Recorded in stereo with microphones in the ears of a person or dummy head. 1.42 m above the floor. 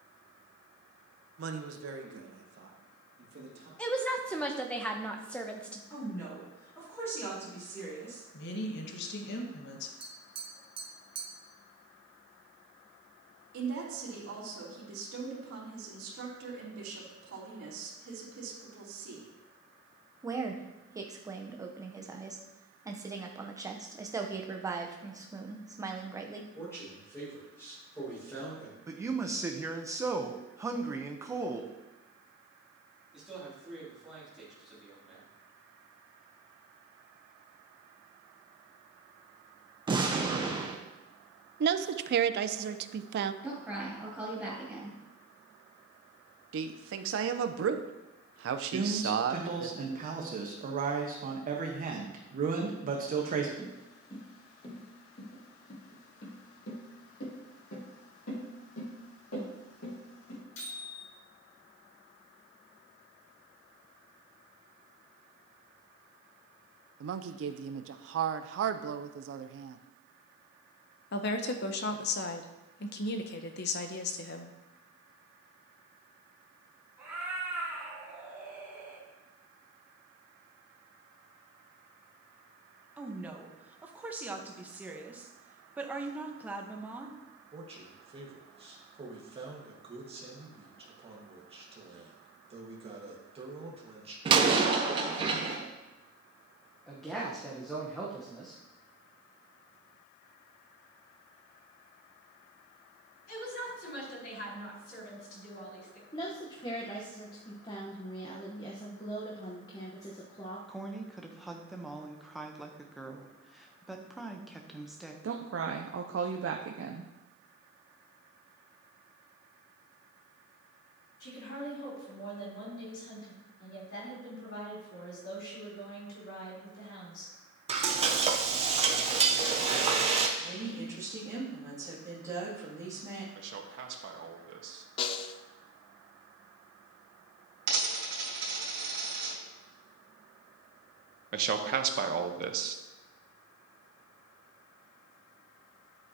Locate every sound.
1.4 s a man speaking: 85° right, 1.0 m; by 3.7 s 55° right (ahead or behind), 2.5 m
3.8 s a woman speaking: 5° left (ahead or behind), 0.8 m
5.9 s a woman speaking: 10° left (ahead or behind), 4 m
8.3 s a woman speaking: 70° left (ahead or behind), 1.5 m
10.0 s tapping: 25° right (ahead or behind), 0.8 m
13.5 s a woman speaking: 80° right, 3 m
20.2 s a woman speaking: 15° right (ahead or behind), 0.8 m
26.6 s a man speaking: 15° left (ahead or behind), 5 m
28.9 s a man speaking: 15° right (ahead or behind), 0.8 m
33.1 s a man speaking: 5° right (ahead or behind), 3 m
39.9 s an explosion: 25° right (ahead or behind), 0.9 m
41.6 s a woman speaking: 60° right (ahead or behind), 0.6 m
43.4 s a woman speaking: centre (ahead or behind), 3 m
46.5 s a man speaking: 80° right, 0.7 m
48.7 s a man speaking: 45° right (ahead or behind), 1.2 m
53.6 s footsteps: 25° left (ahead or behind), 3 m; by 60.4 s 70° left (ahead or behind), 4 m
60.6 s a microwave: 85° left, 5 m
67.0 s a woman speaking: 75° right (ahead or behind), 0.7 m
71.1 s a woman speaking: 50° left (ahead or behind), 0.7 m
77.0 s a cat meowing: 10° right (ahead or behind), 2.5 m
83.0 s a woman speaking: 10° right (ahead or behind), 1.1 m
87.5 s a man speaking: 30° right (ahead or behind), 1.6 m
94.2 s a door slam: 25° right (ahead or behind), 1.3 m
96.9 s a man speaking: centre (ahead or behind), 1.0 m
103.3 s a woman speaking: 65° left (ahead or behind), 4.5 m
106.1 s a woman speaking: 30° left (ahead or behind), 1.1 m
110.7 s a woman speaking: centre (ahead or behind), 0.8 m
115.2 s a woman speaking: 70° right (ahead or behind), 0.6 m
121.2 s a woman speaking: 60° left (ahead or behind), 3.5 m
127.7 s frying: 35° right (ahead or behind), 0.8 m
130.4 s a woman speaking: 20° right (ahead or behind), 2.5 m
133.3 s a man speaking: 70° right (ahead or behind), 1.4 m
135.0 s a snare drum: 30° left (ahead or behind), 0.5 m
137.7 s a dropped coin: 80° right, 4 m
141.3 s a man speaking: 50° right (ahead or behind), 0.9 m